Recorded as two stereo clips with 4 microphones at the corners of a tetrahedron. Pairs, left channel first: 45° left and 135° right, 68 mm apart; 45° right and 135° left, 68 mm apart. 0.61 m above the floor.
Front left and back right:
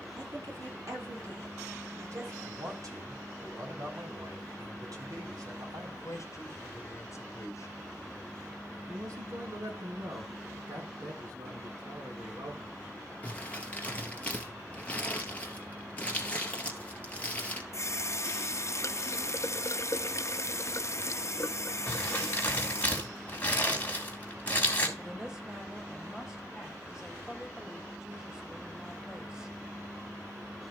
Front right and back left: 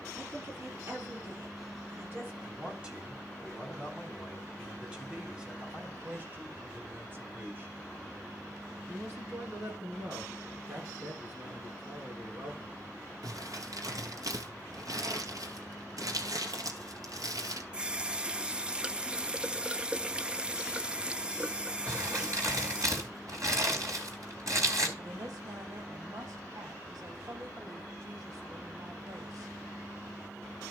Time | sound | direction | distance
0.2 | a woman speaking | 170° right | 7.5 m
2.4 | a man speaking | 155° right | 4.5 m
5.9 | a man speaking | 80° left | 2.5 m
8.9 | a man speaking | 175° right | 6 m
13.2 | crumpling | 115° left | 2.5 m
17.7 | a running tap | 65° left | 0.7 m
21.9 | crumpling | 110° left | 3.5 m
25.0 | a woman speaking | 145° left | 3 m